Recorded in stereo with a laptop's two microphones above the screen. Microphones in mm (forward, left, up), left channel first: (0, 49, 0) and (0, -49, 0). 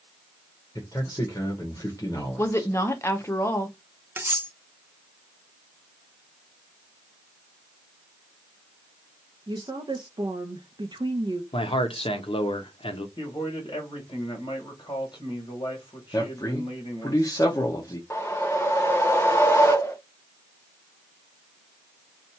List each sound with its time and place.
0.8 s a man speaking: 35° left (ahead or behind), 0.7 m
2.4 s a woman speaking: 30° left (ahead or behind), 0.5 m
4.2 s cutlery clinking: 20° right (ahead or behind), 0.6 m
9.5 s a woman speaking: 55° right (ahead or behind), 0.5 m
11.5 s a man speaking: 75° left (ahead or behind), 0.6 m
13.2 s a man speaking: 50° left (ahead or behind), 1.5 m
16.1 s a man speaking: 35° left (ahead or behind), 0.5 m
18.1 s a whoosh: 25° left (ahead or behind), 0.6 m